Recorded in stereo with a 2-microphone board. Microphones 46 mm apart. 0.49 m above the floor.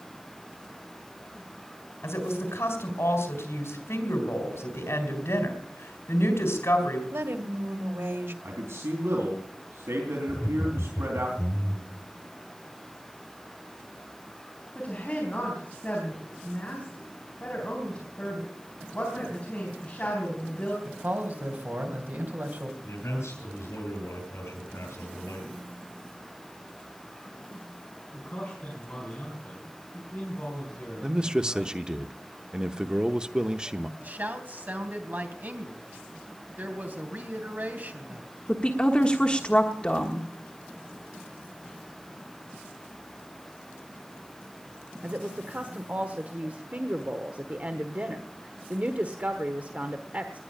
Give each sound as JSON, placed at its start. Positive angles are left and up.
{"t": 2.0, "sound": "a woman speaking", "side_deg": 75, "distance_m": 4.0}
{"t": 7.1, "sound": "a woman speaking", "side_deg": -65, "distance_m": 2.0}
{"t": 8.4, "sound": "a man speaking", "side_deg": -70, "distance_m": 3.5}
{"t": 10.3, "sound": "laughter", "side_deg": 45, "distance_m": 1.9}
{"t": 14.8, "sound": "a woman speaking", "side_deg": 35, "distance_m": 4.0}
{"t": 20.9, "sound": "a man speaking", "side_deg": -45, "distance_m": 3.5}
{"t": 22.8, "sound": "a man speaking", "side_deg": 80, "distance_m": 8.0}
{"t": 28.1, "sound": "a man speaking", "side_deg": 40, "distance_m": 5.0}
{"t": 31.0, "sound": "a man speaking", "side_deg": -20, "distance_m": 0.8}
{"t": 34.0, "sound": "a woman speaking", "side_deg": -40, "distance_m": 3.0}
{"t": 38.5, "sound": "a woman speaking", "side_deg": 25, "distance_m": 1.3}
{"t": 45.0, "sound": "a woman speaking", "side_deg": -35, "distance_m": 1.1}